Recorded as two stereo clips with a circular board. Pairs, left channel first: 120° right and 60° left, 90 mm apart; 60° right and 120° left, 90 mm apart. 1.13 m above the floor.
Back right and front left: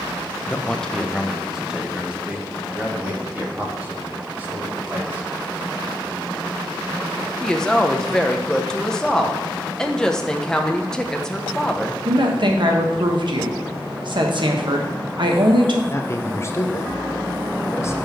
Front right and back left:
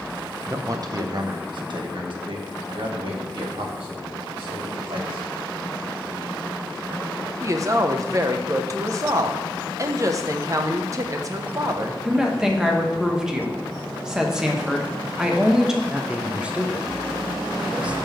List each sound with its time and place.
0.5 s a man speaking: 170° left, 0.7 m; by 5.3 s 125° left, 3 m
7.4 s a woman speaking: 160° left, 0.7 m
12.1 s a woman speaking: 40° left, 1.2 m
15.9 s a man speaking: 165° right, 0.8 m